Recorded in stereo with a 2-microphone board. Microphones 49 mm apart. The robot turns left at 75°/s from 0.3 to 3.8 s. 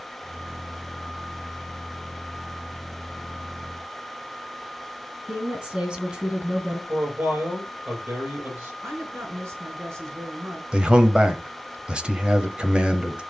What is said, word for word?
Peanut snakes were treated no better. For a while, a very obs- I have not missed my guesses very much. They hung back, lest he have at command a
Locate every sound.
5.3 s a woman speaking: 20° right (ahead or behind), 3.5 m
6.9 s a man speaking: 40° right (ahead or behind), 5.5 m
8.8 s a woman speaking: 60° right (ahead or behind), 4 m
10.7 s a man speaking: 20° right (ahead or behind), 1.0 m